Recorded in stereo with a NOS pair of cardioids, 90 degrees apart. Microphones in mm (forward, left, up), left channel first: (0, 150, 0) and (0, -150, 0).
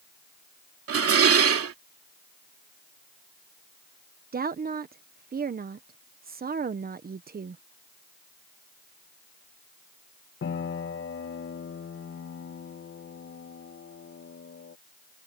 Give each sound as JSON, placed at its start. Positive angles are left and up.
{"t": 0.9, "sound": "dishes clattering", "azimuth_deg": -50}
{"t": 4.3, "sound": "a woman speaking", "azimuth_deg": -30}
{"t": 10.4, "sound": "a piano", "azimuth_deg": 40}